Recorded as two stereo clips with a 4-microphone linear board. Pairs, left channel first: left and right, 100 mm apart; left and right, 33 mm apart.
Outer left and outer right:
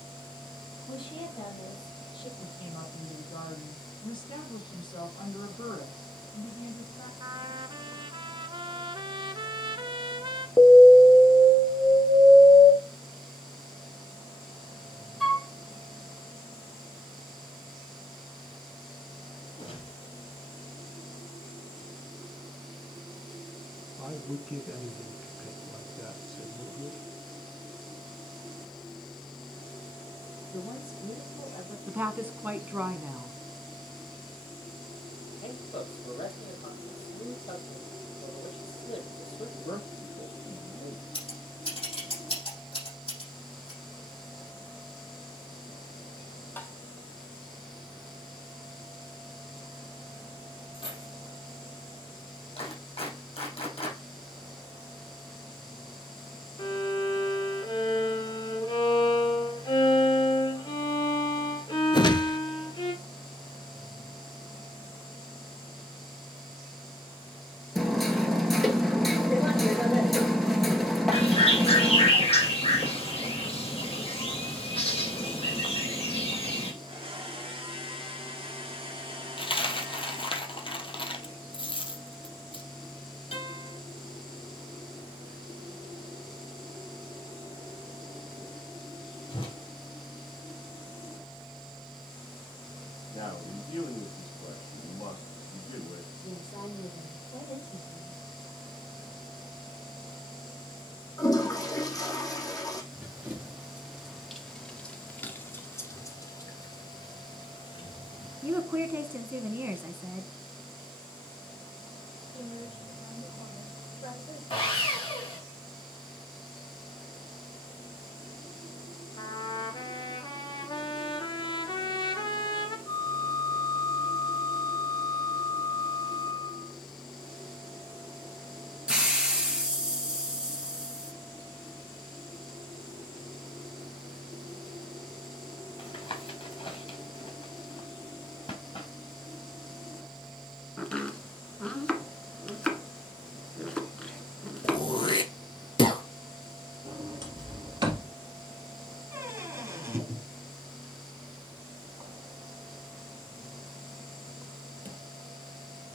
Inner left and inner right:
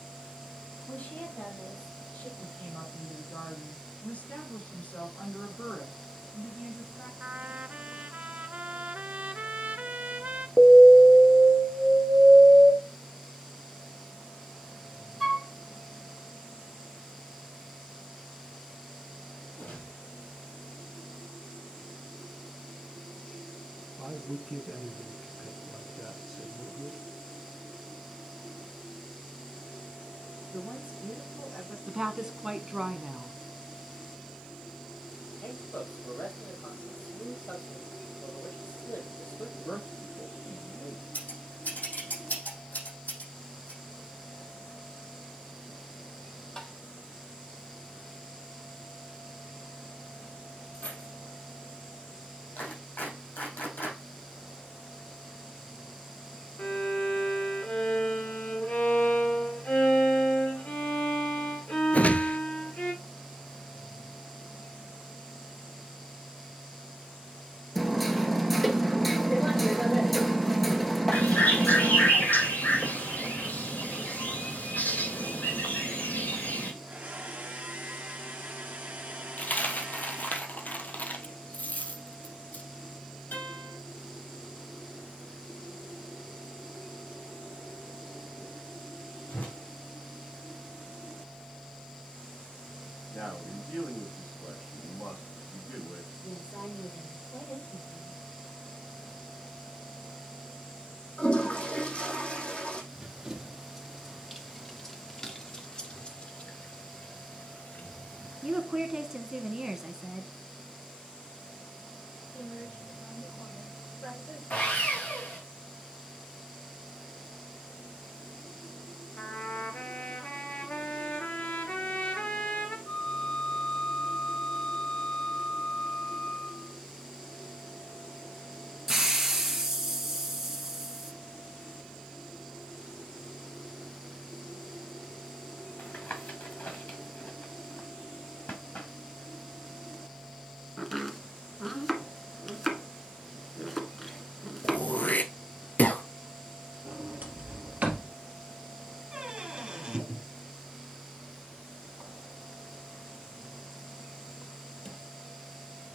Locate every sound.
0.9 s a woman speaking: 55° left (ahead or behind), 5.5 m
2.4 s a woman speaking: 50° left (ahead or behind), 4.5 m
7.2 s a trumpet: 50° right (ahead or behind), 0.6 m
10.6 s an alarm: 20° left (ahead or behind), 0.7 m
15.2 s a flute: centre (ahead or behind), 1.4 m
19.6 s a whoosh: 70° left (ahead or behind), 4.5 m
24.0 s a man speaking: centre (ahead or behind), 1.1 m
30.5 s a woman speaking: 75° left (ahead or behind), 6 m
31.9 s a woman speaking: 20° right (ahead or behind), 1.1 m
35.4 s a man speaking: 70° left (ahead or behind), 4.5 m
39.6 s a man speaking: 70° left (ahead or behind), 5.5 m
41.1 s scissors: 65° left (ahead or behind), 5 m
46.6 s tapping: 20° left (ahead or behind), 1.0 m
50.7 s keys jangling: 65° left (ahead or behind), 4 m
52.6 s a clap: 80° left, 5 m
56.6 s a violin: 50° left (ahead or behind), 3 m
61.9 s a whoosh: 50° left (ahead or behind), 0.6 m
67.8 s hammering: centre (ahead or behind), 1.1 m
71.1 s a bird: 75° left (ahead or behind), 6.5 m
76.8 s a blender: 65° right (ahead or behind), 1.8 m
79.4 s a dropped coin: 60° left (ahead or behind), 1.3 m
83.3 s a guitar: 75° left (ahead or behind), 4.5 m
89.3 s a whoosh: 60° left (ahead or behind), 4.5 m
93.1 s a man speaking: 65° left (ahead or behind), 6.5 m
96.2 s a woman speaking: 50° left (ahead or behind), 3.5 m
101.2 s a toilet flushing: 35° left (ahead or behind), 1.8 m
102.9 s running footsteps: 20° right (ahead or behind), 2.0 m; by 108.7 s 60° left (ahead or behind), 2.5 m
108.4 s a woman speaking: 20° right (ahead or behind), 1.3 m
112.3 s a woman speaking: 65° left (ahead or behind), 5 m
114.5 s sawing: 65° left (ahead or behind), 3 m
119.2 s a trumpet: 50° left (ahead or behind), 1.2 m
122.9 s a flute: 30° left (ahead or behind), 1.5 m
128.9 s a hiss: 10° right (ahead or behind), 1.8 m
135.8 s tapping: 65° left (ahead or behind), 2.5 m
140.8 s chopping: 10° left (ahead or behind), 1.3 m
144.6 s throat clearing: 55° left (ahead or behind), 0.8 m
146.8 s a sliding door: 50° right (ahead or behind), 1.8 m
149.1 s a squeak: 25° right (ahead or behind), 3 m
154.8 s a drawer: 20° left (ahead or behind), 2 m